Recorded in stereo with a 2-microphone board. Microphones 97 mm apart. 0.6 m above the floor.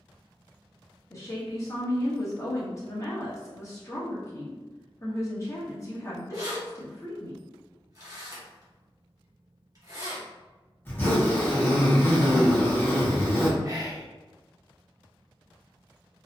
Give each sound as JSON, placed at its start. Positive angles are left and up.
{"t": 1.1, "sound": "a woman speaking", "side_deg": 30, "distance_m": 0.8}
{"t": 6.3, "sound": "keys jangling", "side_deg": -40, "distance_m": 0.9}
{"t": 10.8, "sound": "a zipper", "side_deg": 20, "distance_m": 1.2}
{"t": 13.6, "sound": "whispering", "side_deg": -35, "distance_m": 0.7}